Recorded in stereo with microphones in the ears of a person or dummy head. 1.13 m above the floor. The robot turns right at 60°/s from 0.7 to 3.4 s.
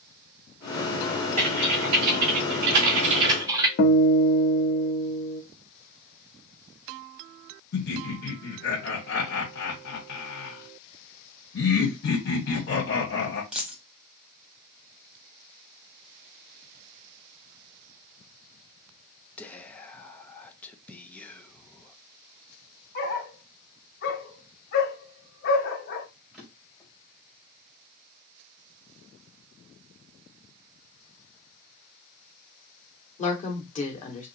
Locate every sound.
1.4 s typing on a keyboard: 45° right (ahead or behind), 3.5 m; by 3.7 s 10° right (ahead or behind), 3.5 m
3.8 s a guitar: 45° left (ahead or behind), 0.8 m
7.7 s laughter: 55° left (ahead or behind), 2 m
13.5 s a dropped coin: centre (ahead or behind), 1.7 m
19.4 s whispering: 15° left (ahead or behind), 0.8 m
22.9 s a dog barking: 60° left (ahead or behind), 2 m
26.3 s a drawer: centre (ahead or behind), 3.5 m
33.2 s a woman speaking: 30° left (ahead or behind), 1.6 m